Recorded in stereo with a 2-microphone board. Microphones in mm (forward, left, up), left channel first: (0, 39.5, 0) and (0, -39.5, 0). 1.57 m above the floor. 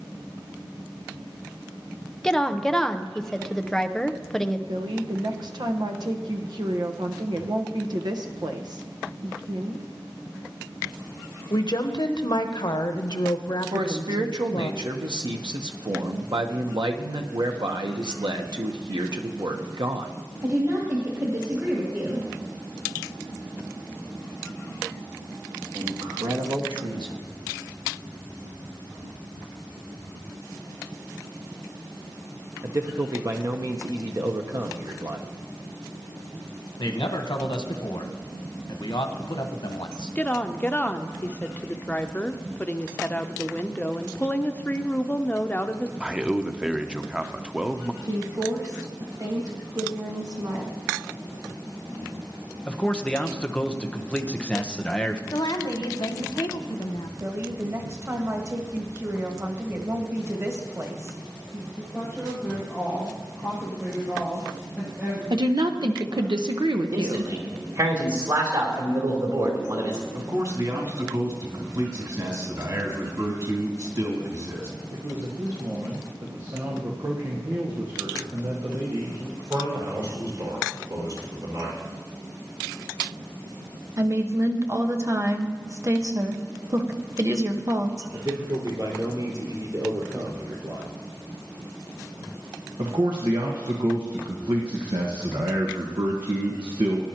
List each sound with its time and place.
2.2 s a woman speaking: 5° left (ahead or behind), 0.7 m
4.7 s a woman speaking: 60° right (ahead or behind), 1.1 m
11.5 s a woman speaking: 65° left (ahead or behind), 0.9 m
13.7 s a man speaking: 65° right (ahead or behind), 1.0 m
20.4 s a woman speaking: 50° right (ahead or behind), 2.5 m
25.8 s a man speaking: 75° right (ahead or behind), 1.7 m
32.6 s a man speaking: 45° right (ahead or behind), 0.7 m
36.8 s a man speaking: 65° left (ahead or behind), 1.2 m
40.1 s a woman speaking: 20° left (ahead or behind), 0.6 m
46.0 s a man speaking: 10° right (ahead or behind), 0.6 m
48.0 s a woman speaking: 50° right (ahead or behind), 1.7 m
52.7 s a man speaking: 15° left (ahead or behind), 0.9 m
55.3 s a woman speaking: 65° left (ahead or behind), 1.1 m
57.2 s a woman speaking: 35° right (ahead or behind), 1.7 m
61.9 s a woman speaking: 20° right (ahead or behind), 6 m
65.3 s a woman speaking: 65° right (ahead or behind), 0.8 m
66.9 s a man speaking: 60° right (ahead or behind), 3.5 m
70.1 s a man speaking: 50° right (ahead or behind), 3 m
74.9 s a man speaking: 55° right (ahead or behind), 1.7 m
79.4 s a man speaking: 70° right (ahead or behind), 5 m
84.0 s a woman speaking: 40° right (ahead or behind), 1.2 m
88.1 s a man speaking: 50° right (ahead or behind), 4.5 m
92.8 s a man speaking: 70° right (ahead or behind), 1.4 m